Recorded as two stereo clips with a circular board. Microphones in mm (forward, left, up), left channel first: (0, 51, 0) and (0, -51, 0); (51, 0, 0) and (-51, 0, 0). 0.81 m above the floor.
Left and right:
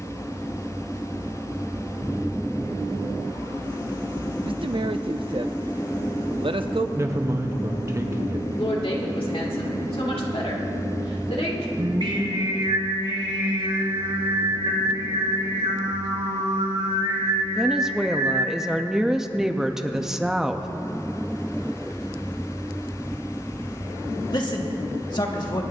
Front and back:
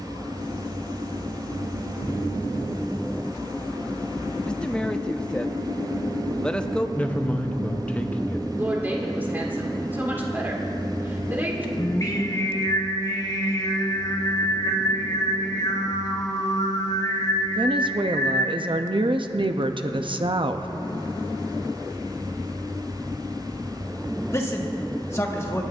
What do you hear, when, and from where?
4.4 s a man speaking: 80° right, 0.6 m
7.0 s a man speaking: 65° right, 0.8 m
8.6 s a woman speaking: 110° left, 2 m
11.8 s singing: 55° right, 1.3 m
17.6 s a woman speaking: 175° right, 0.7 m
24.3 s a man speaking: 60° left, 1.7 m